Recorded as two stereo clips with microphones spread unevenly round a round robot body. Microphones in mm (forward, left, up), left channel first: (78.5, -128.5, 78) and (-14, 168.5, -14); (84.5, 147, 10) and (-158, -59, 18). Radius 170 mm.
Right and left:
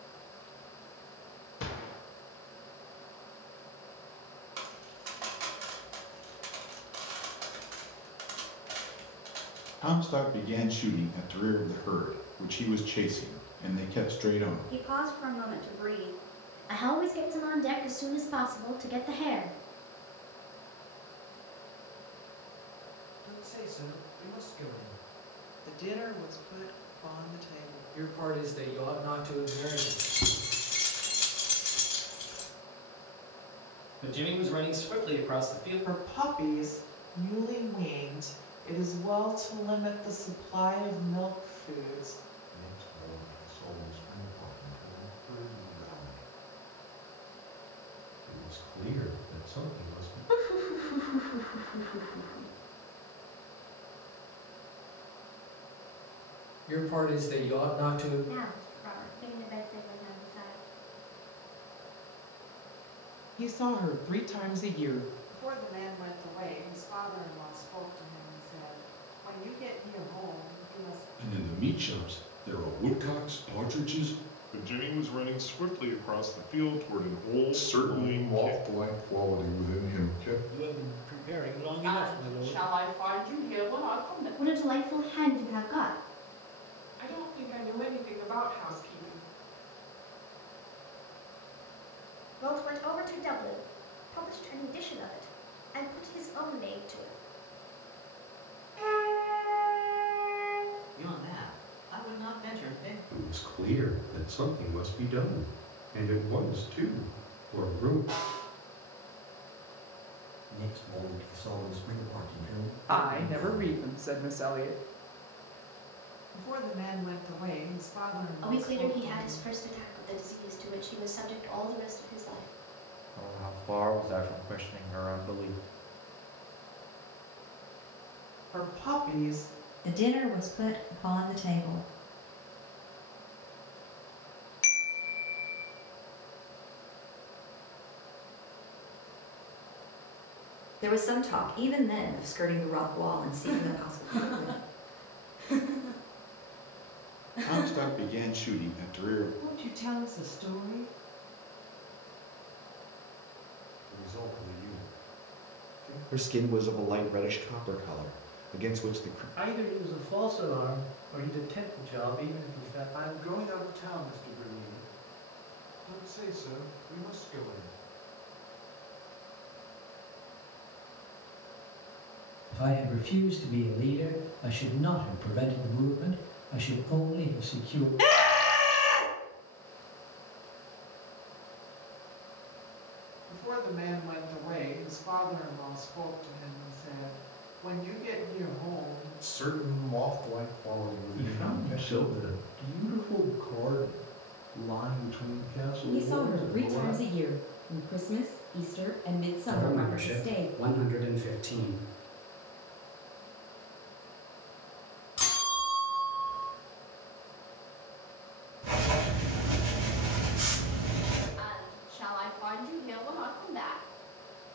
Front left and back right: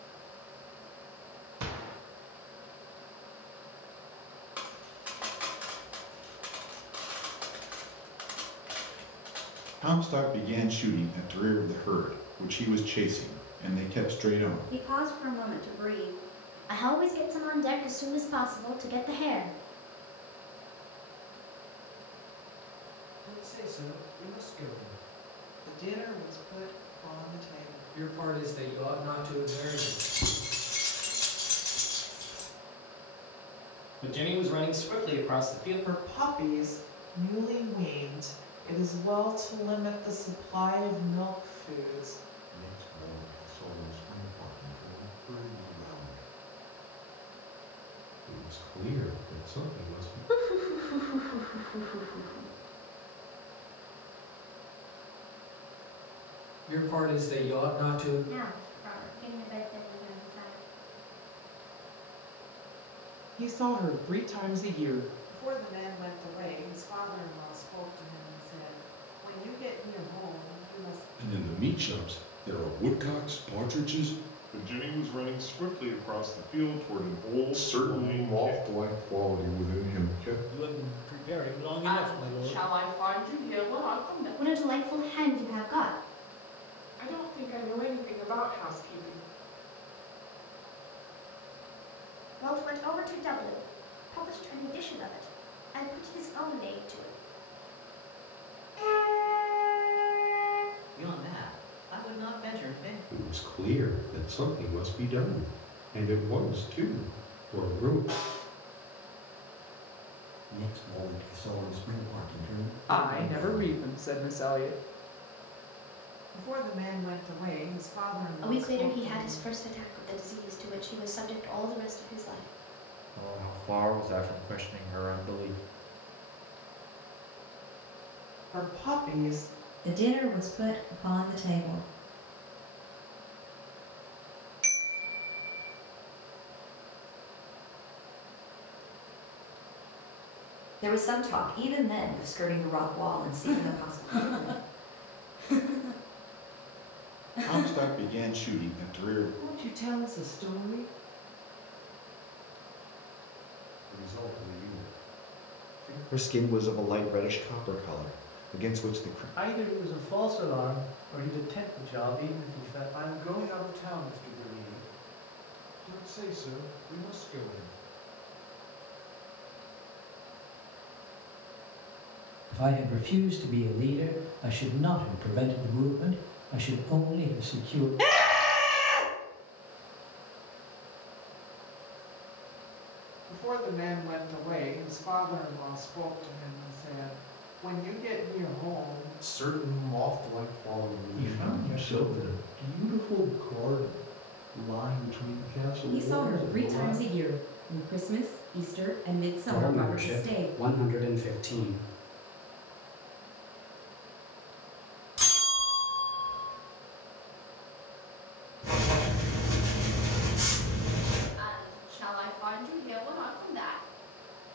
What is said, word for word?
Comstock began shooting at the rear of the herd, which he was chasing, and they kept straight on. He paused for a moment to breathe. I always get them on deck as soon as possible to get the hair. Don't say so. We must go then. The dinner was put upon the table. Your part is that you ought not to adjourn it. But Jenny was running swiftly across the field. For puppies, newly weaned, it is well to limit the supply of milk foods. Next morning, I saw them spring apart until they hurried around me. It was clear that something must be... Your part is that you ought not to... Now, Robert, getting to bed safely on the side. He saw her three times a year. Before the man went away, his father-in-law spoke to him and said, when you get near home, you must... And in the meat shops, there are woodcocks, partridges... But Jenny was running swiftly across the field toward an old, certain moth-like quality within him kept... You have been preparing long enough, uh, my lord. Shall I find you here when I come back? What a delightful hand you have got. I don't think I know anything about housekeeping. Walt went over to Dublin, published an edition of it, and put his own name to it. Beyond that, I would not venture to think. It was clear that something must be done, and at once, too, for a group. Next morning, I saw them spring apart and turn. I never read them, said Miss Elliot. Before the man went away, his father-in-law... A week later, he had his first attack of the disease to which he was subject all the rest of his life. Oh, how far was I from questioning her unbelief? For puppies... The dinner was put upon the table. There was some talk, even then, of skirting the rock wall and seeing the possible. Comstock began shooting at the rear. Won't you tell us a story? The result of the unit. Her skin was of a light reddish copper color, against which the... Either he was a false alarm, or he'd attempt the job even if he felt... I'm going out of town, Mister Bernier. Don't say so. We must go in. If I had refused to be a leader, I should not have prevented the movement. I should only have secured... Before the man went away, his father-in-law spoke to him and said, when you get near home... Certain moth-like quality within him. He found himself in a beautiful garden lying between the castle walls. He saw her three times a year, from Christmas, Easter, and Midsummer. Roll membership, one hundred fifteen. Shall I find you here when I come back?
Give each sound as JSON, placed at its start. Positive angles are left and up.
{"t": 1.6, "sound": "a gunshot", "azimuth_deg": -130, "distance_m": 0.7}
{"t": 4.6, "sound": "a dropped coin", "azimuth_deg": 135, "distance_m": 0.9}
{"t": 9.8, "sound": "a man speaking", "azimuth_deg": -170, "distance_m": 0.6}
{"t": 14.7, "sound": "a woman speaking", "azimuth_deg": 140, "distance_m": 1.7}
{"t": 16.7, "sound": "a woman speaking", "azimuth_deg": -175, "distance_m": 1.1}
{"t": 23.2, "sound": "a man speaking", "azimuth_deg": 165, "distance_m": 1.9}
{"t": 25.6, "sound": "a woman speaking", "azimuth_deg": -25, "distance_m": 0.7}
{"t": 27.9, "sound": "a man speaking", "azimuth_deg": 155, "distance_m": 1.8}
{"t": 29.5, "sound": "keys jangling", "azimuth_deg": -40, "distance_m": 0.9}
{"t": 34.0, "sound": "a man speaking", "azimuth_deg": 125, "distance_m": 2.0}
{"t": 35.9, "sound": "a woman speaking", "azimuth_deg": -90, "distance_m": 1.4}
{"t": 42.5, "sound": "a man speaking", "azimuth_deg": 140, "distance_m": 1.8}
{"t": 48.3, "sound": "a man speaking", "azimuth_deg": 145, "distance_m": 1.6}
{"t": 50.3, "sound": "laughter", "azimuth_deg": -50, "distance_m": 0.9}
{"t": 56.7, "sound": "a man speaking", "azimuth_deg": -10, "distance_m": 1.2}
{"t": 58.3, "sound": "a woman speaking", "azimuth_deg": -75, "distance_m": 1.3}
{"t": 63.4, "sound": "a woman speaking", "azimuth_deg": -100, "distance_m": 0.7}
{"t": 65.3, "sound": "a woman speaking", "azimuth_deg": 135, "distance_m": 2.0}
{"t": 71.2, "sound": "a man speaking", "azimuth_deg": 165, "distance_m": 0.9}
{"t": 74.5, "sound": "a man speaking", "azimuth_deg": -50, "distance_m": 0.6}
{"t": 77.5, "sound": "a man speaking", "azimuth_deg": -55, "distance_m": 0.9}
{"t": 80.5, "sound": "a man speaking", "azimuth_deg": 105, "distance_m": 0.7}
{"t": 81.8, "sound": "a woman speaking", "azimuth_deg": 125, "distance_m": 1.7}
{"t": 84.4, "sound": "a woman speaking", "azimuth_deg": -165, "distance_m": 1.4}
{"t": 87.0, "sound": "a woman speaking", "azimuth_deg": 120, "distance_m": 1.7}
{"t": 92.4, "sound": "a woman speaking", "azimuth_deg": -5, "distance_m": 0.9}
{"t": 98.8, "sound": "a flute", "azimuth_deg": 75, "distance_m": 0.6}
{"t": 101.0, "sound": "a man speaking", "azimuth_deg": 155, "distance_m": 1.4}
{"t": 103.1, "sound": "a man speaking", "azimuth_deg": 150, "distance_m": 1.4}
{"t": 108.1, "sound": "a snare drum", "azimuth_deg": 140, "distance_m": 1.8}
{"t": 110.5, "sound": "a man speaking", "azimuth_deg": 140, "distance_m": 1.9}
{"t": 112.9, "sound": "a woman speaking", "azimuth_deg": 100, "distance_m": 0.5}
{"t": 116.3, "sound": "a woman speaking", "azimuth_deg": -110, "distance_m": 0.7}
{"t": 118.4, "sound": "a woman speaking", "azimuth_deg": 125, "distance_m": 1.6}
{"t": 123.2, "sound": "a man speaking", "azimuth_deg": 170, "distance_m": 0.6}
{"t": 128.5, "sound": "a woman speaking", "azimuth_deg": 130, "distance_m": 2.0}
{"t": 129.8, "sound": "a woman speaking", "azimuth_deg": -100, "distance_m": 0.5}
{"t": 134.6, "sound": "a chime", "azimuth_deg": -95, "distance_m": 0.6}
{"t": 140.8, "sound": "a woman speaking", "azimuth_deg": -15, "distance_m": 1.0}
{"t": 143.4, "sound": "laughter", "azimuth_deg": 70, "distance_m": 1.0}
{"t": 147.4, "sound": "a man speaking", "azimuth_deg": -5, "distance_m": 0.6}
{"t": 149.4, "sound": "a woman speaking", "azimuth_deg": 145, "distance_m": 1.8}
{"t": 153.9, "sound": "a man speaking", "azimuth_deg": 165, "distance_m": 1.4}
{"t": 156.1, "sound": "a man speaking", "azimuth_deg": 95, "distance_m": 0.6}
{"t": 159.4, "sound": "a man speaking", "azimuth_deg": 115, "distance_m": 1.1}
{"t": 162.9, "sound": "a man speaking", "azimuth_deg": 165, "distance_m": 1.3}
{"t": 165.8, "sound": "a man speaking", "azimuth_deg": 145, "distance_m": 1.9}
{"t": 172.5, "sound": "a man speaking", "azimuth_deg": -125, "distance_m": 1.1}
{"t": 178.0, "sound": "a scream", "azimuth_deg": -45, "distance_m": 0.7}
{"t": 183.3, "sound": "a woman speaking", "azimuth_deg": 125, "distance_m": 2.0}
{"t": 189.2, "sound": "a man speaking", "azimuth_deg": -20, "distance_m": 1.2}
{"t": 191.2, "sound": "a man speaking", "azimuth_deg": 175, "distance_m": 1.2}
{"t": 195.9, "sound": "a woman speaking", "azimuth_deg": -160, "distance_m": 0.6}
{"t": 199.5, "sound": "a man speaking", "azimuth_deg": 105, "distance_m": 1.6}
{"t": 205.2, "sound": "a bell", "azimuth_deg": -90, "distance_m": 1.3}
{"t": 208.6, "sound": "writing", "azimuth_deg": 140, "distance_m": 1.6}
{"t": 211.4, "sound": "a woman speaking", "azimuth_deg": -175, "distance_m": 1.2}